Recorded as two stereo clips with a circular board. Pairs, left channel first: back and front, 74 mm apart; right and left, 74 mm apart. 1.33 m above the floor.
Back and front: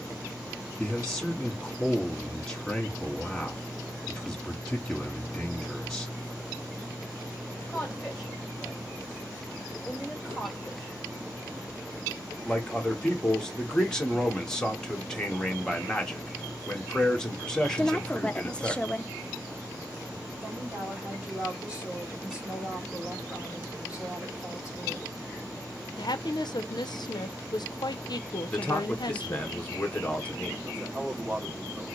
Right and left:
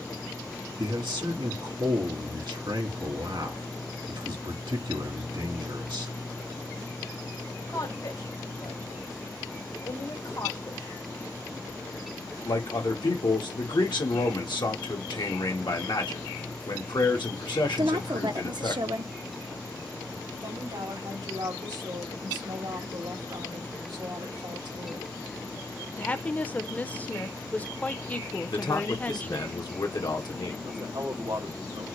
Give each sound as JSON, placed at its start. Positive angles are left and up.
{"t": 0.8, "sound": "a man speaking", "azimuth_deg": 95, "distance_m": 2.0}
{"t": 7.7, "sound": "a woman speaking", "azimuth_deg": -95, "distance_m": 2.5}
{"t": 12.4, "sound": "a man speaking", "azimuth_deg": -100, "distance_m": 1.3}
{"t": 17.8, "sound": "a woman speaking", "azimuth_deg": 105, "distance_m": 0.6}
{"t": 20.4, "sound": "a woman speaking", "azimuth_deg": 75, "distance_m": 1.8}
{"t": 26.0, "sound": "a woman speaking", "azimuth_deg": -160, "distance_m": 0.6}
{"t": 28.5, "sound": "a man speaking", "azimuth_deg": -110, "distance_m": 1.0}
{"t": 30.6, "sound": "a man speaking", "azimuth_deg": 75, "distance_m": 1.8}